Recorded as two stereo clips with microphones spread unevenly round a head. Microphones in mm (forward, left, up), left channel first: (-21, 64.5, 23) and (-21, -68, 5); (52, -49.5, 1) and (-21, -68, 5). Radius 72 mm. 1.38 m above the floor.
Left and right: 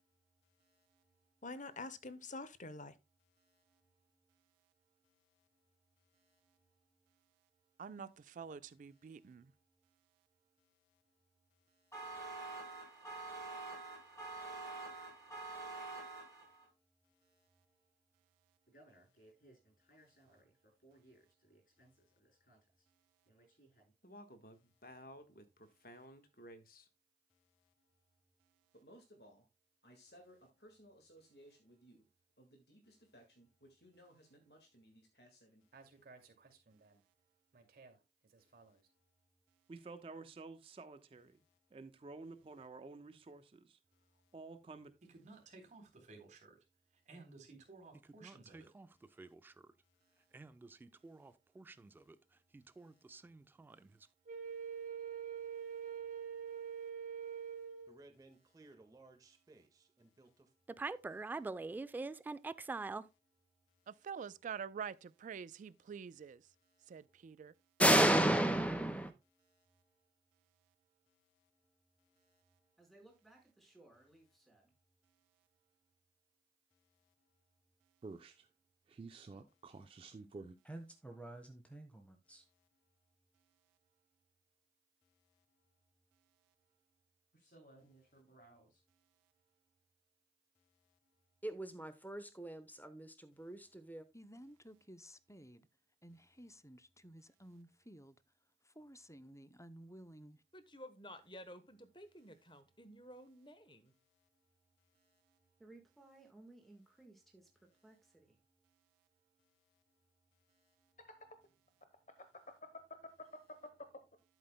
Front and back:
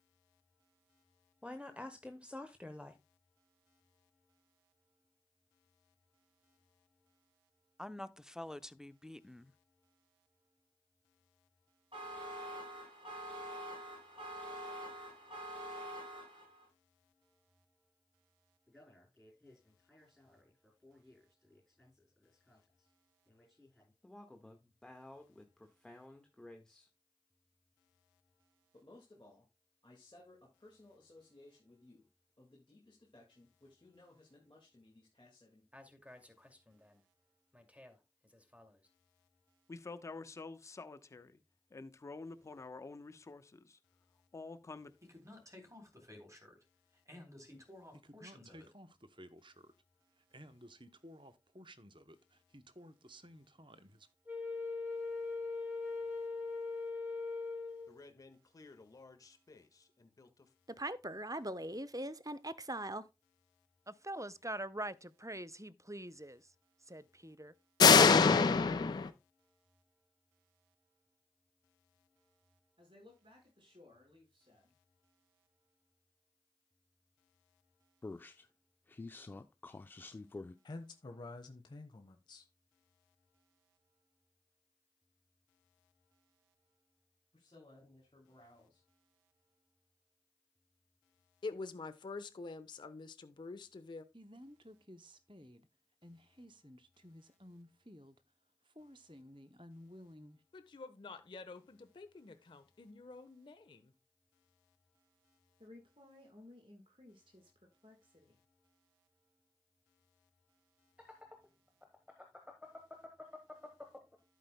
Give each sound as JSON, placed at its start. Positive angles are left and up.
{"t": 1.4, "sound": "a woman speaking", "azimuth_deg": 115, "distance_m": 0.8}
{"t": 7.8, "sound": "a woman speaking", "azimuth_deg": -80, "distance_m": 0.7}
{"t": 11.9, "sound": "a buzzer", "azimuth_deg": 155, "distance_m": 6.5}
{"t": 18.7, "sound": "a man speaking", "azimuth_deg": 105, "distance_m": 8.0}
{"t": 24.0, "sound": "a man speaking", "azimuth_deg": 100, "distance_m": 1.4}
{"t": 28.7, "sound": "a man speaking", "azimuth_deg": 75, "distance_m": 1.8}
{"t": 35.7, "sound": "a man speaking", "azimuth_deg": -95, "distance_m": 2.5}
{"t": 39.7, "sound": "a man speaking", "azimuth_deg": -35, "distance_m": 1.0}
{"t": 45.0, "sound": "a man speaking", "azimuth_deg": -120, "distance_m": 3.5}
{"t": 47.9, "sound": "a man speaking", "azimuth_deg": -165, "distance_m": 0.8}
{"t": 54.2, "sound": "a flute", "azimuth_deg": -100, "distance_m": 2.5}
{"t": 57.9, "sound": "a man speaking", "azimuth_deg": -25, "distance_m": 1.6}
{"t": 60.7, "sound": "a woman speaking", "azimuth_deg": -155, "distance_m": 0.5}
{"t": 63.9, "sound": "a woman speaking", "azimuth_deg": -120, "distance_m": 0.5}
{"t": 67.8, "sound": "a door slam", "azimuth_deg": 15, "distance_m": 0.6}
{"t": 72.8, "sound": "a man speaking", "azimuth_deg": 180, "distance_m": 4.5}
{"t": 78.0, "sound": "a man speaking", "azimuth_deg": -45, "distance_m": 0.6}
{"t": 80.7, "sound": "a man speaking", "azimuth_deg": 5, "distance_m": 1.2}
{"t": 87.3, "sound": "a woman speaking", "azimuth_deg": 65, "distance_m": 3.0}
{"t": 91.4, "sound": "a woman speaking", "azimuth_deg": 10, "distance_m": 0.9}
{"t": 94.1, "sound": "a woman speaking", "azimuth_deg": 160, "distance_m": 0.6}
{"t": 100.5, "sound": "a woman speaking", "azimuth_deg": 30, "distance_m": 1.0}
{"t": 105.6, "sound": "a woman speaking", "azimuth_deg": 180, "distance_m": 1.5}
{"t": 111.0, "sound": "laughter", "azimuth_deg": 115, "distance_m": 1.0}